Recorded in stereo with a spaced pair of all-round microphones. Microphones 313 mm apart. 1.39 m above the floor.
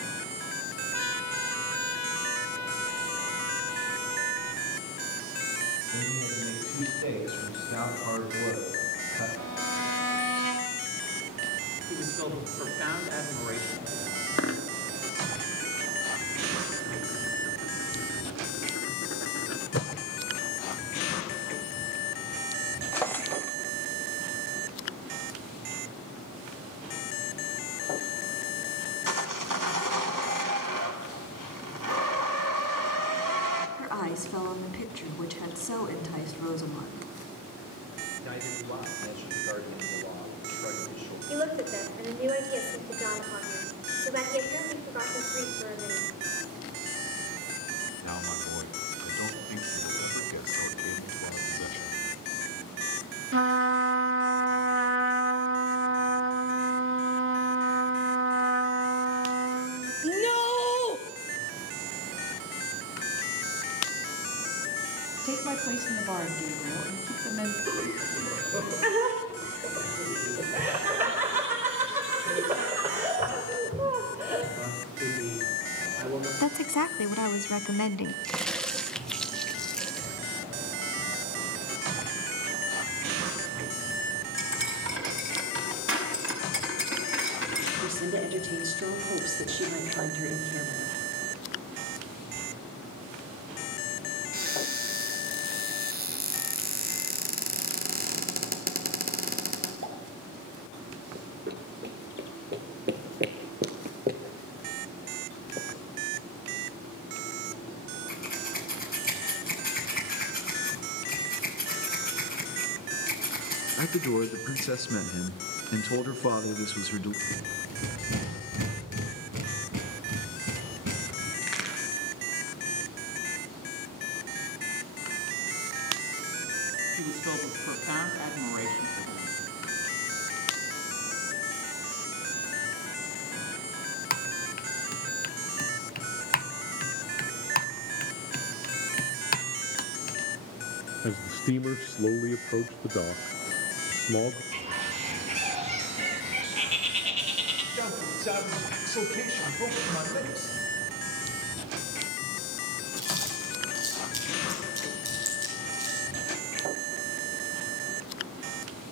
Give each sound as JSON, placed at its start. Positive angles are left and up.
{"t": 0.9, "sound": "a trumpet", "side_deg": 55, "distance_m": 1.1}
{"t": 5.9, "sound": "a man speaking", "side_deg": -75, "distance_m": 8.5}
{"t": 9.4, "sound": "a violin", "side_deg": -80, "distance_m": 3.5}
{"t": 11.9, "sound": "a woman speaking", "side_deg": -35, "distance_m": 5.5}
{"t": 14.4, "sound": "a dropped coin", "side_deg": 45, "distance_m": 1.3}
{"t": 19.7, "sound": "a whoosh", "side_deg": 45, "distance_m": 1.6}
{"t": 22.9, "sound": "a drawer", "side_deg": 5, "distance_m": 1.0}
{"t": 29.1, "sound": "sawing", "side_deg": -75, "distance_m": 2.5}
{"t": 33.8, "sound": "a woman speaking", "side_deg": 75, "distance_m": 3.5}
{"t": 38.2, "sound": "a man speaking", "side_deg": -45, "distance_m": 4.5}
{"t": 41.3, "sound": "a woman speaking", "side_deg": -25, "distance_m": 5.5}
{"t": 48.0, "sound": "a man speaking", "side_deg": 80, "distance_m": 2.5}
{"t": 53.3, "sound": "a trumpet", "side_deg": -40, "distance_m": 1.4}
{"t": 60.0, "sound": "a shout", "side_deg": 20, "distance_m": 1.7}
{"t": 65.2, "sound": "a woman speaking", "side_deg": -10, "distance_m": 3.5}
{"t": 67.7, "sound": "laughter", "side_deg": -20, "distance_m": 4.5}
{"t": 74.6, "sound": "a man speaking", "side_deg": -30, "distance_m": 5.0}
{"t": 76.4, "sound": "a woman speaking", "side_deg": 70, "distance_m": 1.0}
{"t": 78.2, "sound": "a crack", "side_deg": 0, "distance_m": 0.9}
{"t": 84.4, "sound": "cutlery clinking", "side_deg": -40, "distance_m": 5.5}
{"t": 87.8, "sound": "a woman speaking", "side_deg": -40, "distance_m": 3.5}
{"t": 92.3, "sound": "a whoosh", "side_deg": -75, "distance_m": 3.5}
{"t": 94.3, "sound": "a cupboard door", "side_deg": -30, "distance_m": 3.0}
{"t": 99.8, "sound": "a pop", "side_deg": -80, "distance_m": 3.0}
{"t": 101.2, "sound": "running footsteps", "side_deg": -30, "distance_m": 1.8}
{"t": 108.1, "sound": "scissors", "side_deg": 25, "distance_m": 5.0}
{"t": 113.8, "sound": "a man speaking", "side_deg": 50, "distance_m": 1.1}
{"t": 117.2, "sound": "a rattle", "side_deg": -65, "distance_m": 4.0}
{"t": 121.4, "sound": "a crack", "side_deg": 0, "distance_m": 5.5}
{"t": 127.0, "sound": "a woman speaking", "side_deg": -85, "distance_m": 2.5}
{"t": 128.7, "sound": "a piano", "side_deg": 40, "distance_m": 5.0}
{"t": 134.1, "sound": "typing on a keyboard", "side_deg": 25, "distance_m": 0.7}
{"t": 141.0, "sound": "a man speaking", "side_deg": 40, "distance_m": 0.5}
{"t": 144.5, "sound": "a bird", "side_deg": -20, "distance_m": 3.0}
{"t": 147.7, "sound": "a man speaking", "side_deg": 30, "distance_m": 6.0}
{"t": 153.0, "sound": "chewing", "side_deg": -75, "distance_m": 8.5}